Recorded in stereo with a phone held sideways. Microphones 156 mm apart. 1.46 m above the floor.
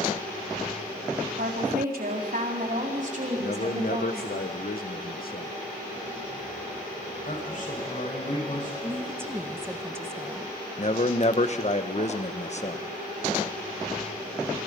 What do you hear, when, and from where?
1.4 s a woman speaking: 75° right (ahead or behind), 3.5 m; by 4.4 s 40° right (ahead or behind), 4.5 m
3.4 s a man speaking: 70° left (ahead or behind), 1.0 m
7.2 s a man speaking: 60° left (ahead or behind), 9 m
8.8 s a woman speaking: 15° right (ahead or behind), 1.5 m
10.8 s a man speaking: 45° left (ahead or behind), 1.1 m